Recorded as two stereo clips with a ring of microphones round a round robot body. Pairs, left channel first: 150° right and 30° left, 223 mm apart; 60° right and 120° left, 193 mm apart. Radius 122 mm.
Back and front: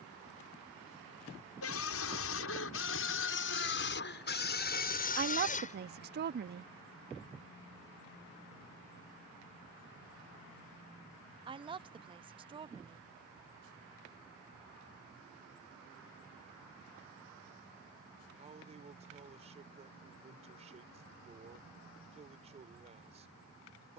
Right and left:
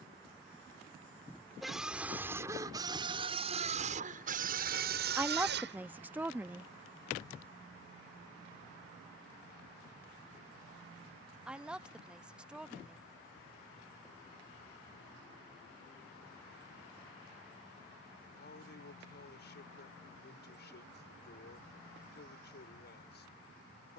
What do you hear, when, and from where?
1.6 s a scream: 150° right; by 5.8 s 155° left
5.2 s a woman speaking: 40° left
11.5 s a woman speaking: 40° left
18.4 s a man speaking: 30° right